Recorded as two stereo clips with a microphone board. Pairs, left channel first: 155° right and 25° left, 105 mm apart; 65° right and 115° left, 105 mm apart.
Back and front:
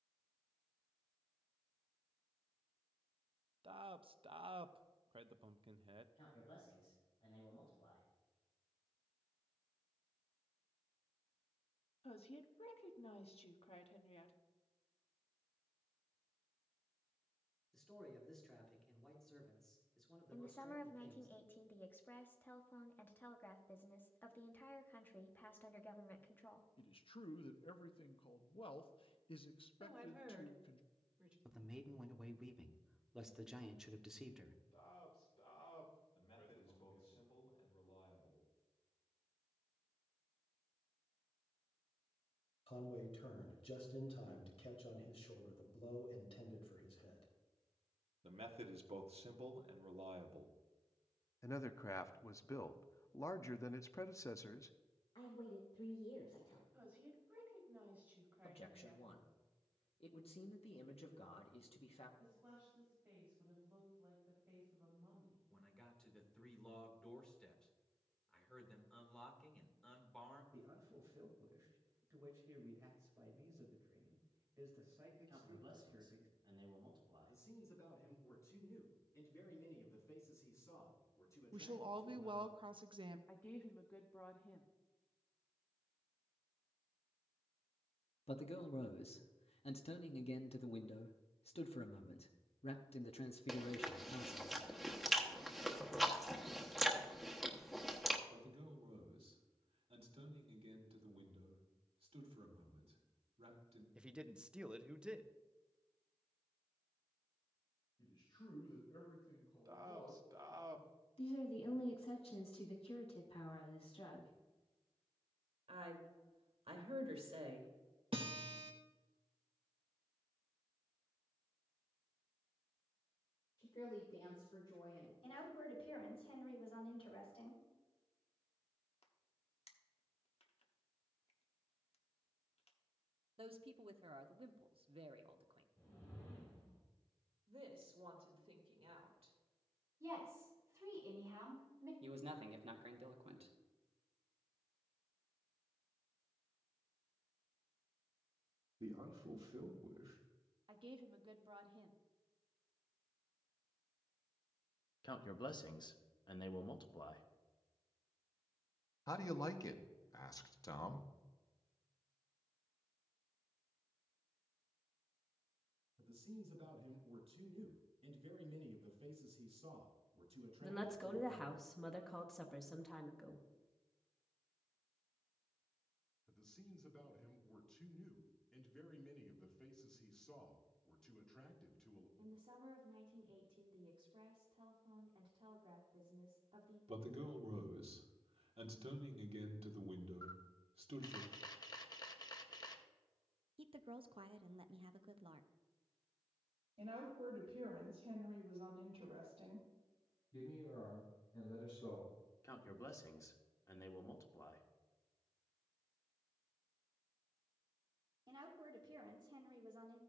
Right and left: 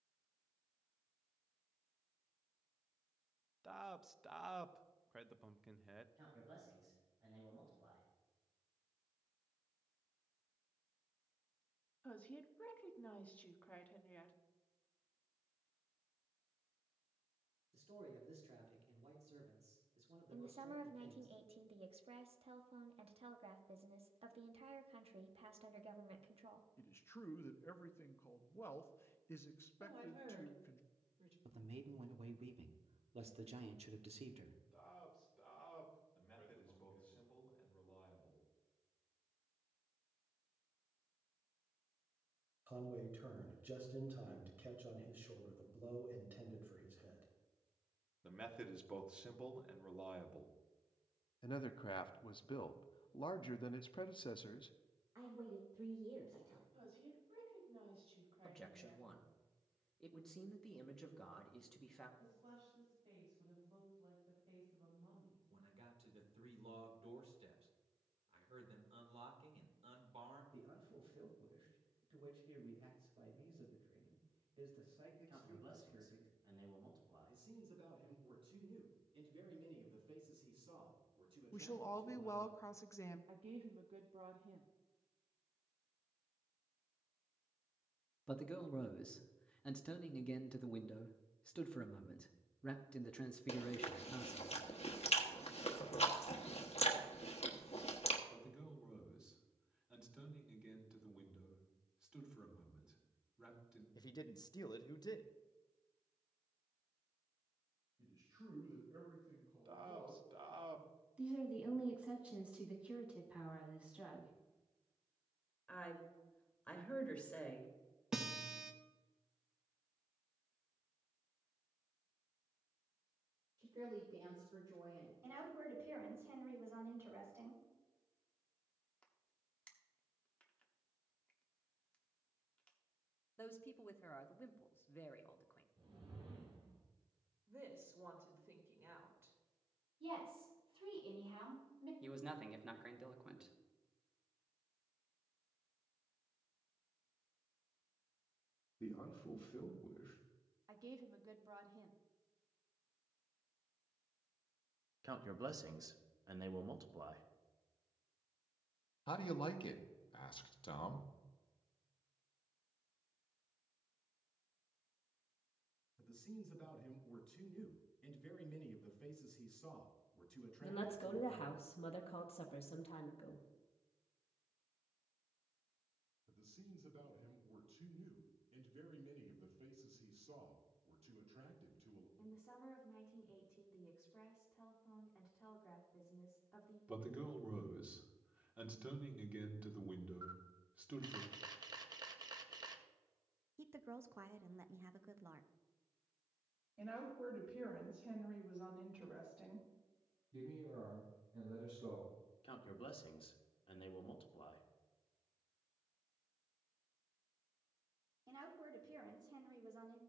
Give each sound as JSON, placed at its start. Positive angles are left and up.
{"t": 3.6, "sound": "a man speaking", "azimuth_deg": 25, "distance_m": 0.5}
{"t": 6.2, "sound": "a man speaking", "azimuth_deg": 170, "distance_m": 3.5}
{"t": 12.0, "sound": "a woman speaking", "azimuth_deg": -145, "distance_m": 0.9}
{"t": 17.7, "sound": "a man speaking", "azimuth_deg": 115, "distance_m": 1.5}
{"t": 20.3, "sound": "a woman speaking", "azimuth_deg": 130, "distance_m": 1.1}
{"t": 26.8, "sound": "a man speaking", "azimuth_deg": -135, "distance_m": 0.8}
{"t": 29.8, "sound": "a woman speaking", "azimuth_deg": 100, "distance_m": 2.5}
{"t": 31.4, "sound": "a man speaking", "azimuth_deg": 105, "distance_m": 1.1}
{"t": 34.7, "sound": "a man speaking", "azimuth_deg": -165, "distance_m": 1.9}
{"t": 36.1, "sound": "a man speaking", "azimuth_deg": -145, "distance_m": 3.5}
{"t": 42.7, "sound": "a man speaking", "azimuth_deg": -175, "distance_m": 3.5}
{"t": 48.2, "sound": "a man speaking", "azimuth_deg": 30, "distance_m": 1.2}
{"t": 51.4, "sound": "a man speaking", "azimuth_deg": -100, "distance_m": 0.6}
{"t": 55.1, "sound": "a woman speaking", "azimuth_deg": 170, "distance_m": 2.5}
{"t": 56.7, "sound": "a woman speaking", "azimuth_deg": 95, "distance_m": 4.0}
{"t": 58.4, "sound": "a man speaking", "azimuth_deg": -155, "distance_m": 1.1}
{"t": 62.2, "sound": "a woman speaking", "azimuth_deg": 95, "distance_m": 4.0}
{"t": 65.5, "sound": "a man speaking", "azimuth_deg": 120, "distance_m": 2.0}
{"t": 70.5, "sound": "a man speaking", "azimuth_deg": 85, "distance_m": 2.5}
{"t": 75.3, "sound": "a man speaking", "azimuth_deg": 65, "distance_m": 5.0}
{"t": 77.2, "sound": "a man speaking", "azimuth_deg": 145, "distance_m": 5.0}
{"t": 81.5, "sound": "a woman speaking", "azimuth_deg": -10, "distance_m": 0.6}
{"t": 83.3, "sound": "a woman speaking", "azimuth_deg": 130, "distance_m": 0.7}
{"t": 88.3, "sound": "a man speaking", "azimuth_deg": -145, "distance_m": 0.8}
{"t": 93.5, "sound": "chewing", "azimuth_deg": -70, "distance_m": 1.0}
{"t": 98.3, "sound": "a man speaking", "azimuth_deg": 30, "distance_m": 2.5}
{"t": 104.0, "sound": "a man speaking", "azimuth_deg": -55, "distance_m": 0.6}
{"t": 108.0, "sound": "a man speaking", "azimuth_deg": 165, "distance_m": 3.5}
{"t": 109.7, "sound": "a man speaking", "azimuth_deg": 75, "distance_m": 1.3}
{"t": 111.2, "sound": "a woman speaking", "azimuth_deg": -170, "distance_m": 4.0}
{"t": 115.7, "sound": "a woman speaking", "azimuth_deg": 10, "distance_m": 2.0}
{"t": 118.1, "sound": "a guitar", "azimuth_deg": 30, "distance_m": 1.2}
{"t": 123.6, "sound": "a woman speaking", "azimuth_deg": 160, "distance_m": 2.5}
{"t": 125.2, "sound": "a woman speaking", "azimuth_deg": 180, "distance_m": 6.0}
{"t": 129.0, "sound": "a crack", "azimuth_deg": -145, "distance_m": 1.1}
{"t": 133.4, "sound": "a man speaking", "azimuth_deg": 0, "distance_m": 0.9}
{"t": 135.8, "sound": "a whoosh", "azimuth_deg": 145, "distance_m": 4.5}
{"t": 137.5, "sound": "a woman speaking", "azimuth_deg": 45, "distance_m": 2.5}
{"t": 140.0, "sound": "a woman speaking", "azimuth_deg": 85, "distance_m": 5.0}
{"t": 142.0, "sound": "a man speaking", "azimuth_deg": 30, "distance_m": 1.3}
{"t": 148.8, "sound": "a man speaking", "azimuth_deg": 0, "distance_m": 1.2}
{"t": 150.7, "sound": "a woman speaking", "azimuth_deg": 55, "distance_m": 0.9}
{"t": 155.0, "sound": "a man speaking", "azimuth_deg": 165, "distance_m": 0.8}
{"t": 159.1, "sound": "a man speaking", "azimuth_deg": -105, "distance_m": 0.8}
{"t": 166.0, "sound": "a man speaking", "azimuth_deg": 15, "distance_m": 3.0}
{"t": 170.6, "sound": "a woman speaking", "azimuth_deg": -70, "distance_m": 1.0}
{"t": 176.3, "sound": "a man speaking", "azimuth_deg": 120, "distance_m": 1.9}
{"t": 182.2, "sound": "a woman speaking", "azimuth_deg": 15, "distance_m": 2.0}
{"t": 186.9, "sound": "a man speaking", "azimuth_deg": 35, "distance_m": 1.6}
{"t": 190.2, "sound": "a camera shutter", "azimuth_deg": 160, "distance_m": 0.8}
{"t": 193.6, "sound": "a woman speaking", "azimuth_deg": 45, "distance_m": 0.6}
{"t": 196.8, "sound": "a woman speaking", "azimuth_deg": 30, "distance_m": 3.0}
{"t": 200.3, "sound": "a man speaking", "azimuth_deg": 160, "distance_m": 5.0}
{"t": 202.4, "sound": "a man speaking", "azimuth_deg": -100, "distance_m": 1.3}
{"t": 208.3, "sound": "a woman speaking", "azimuth_deg": 65, "distance_m": 1.9}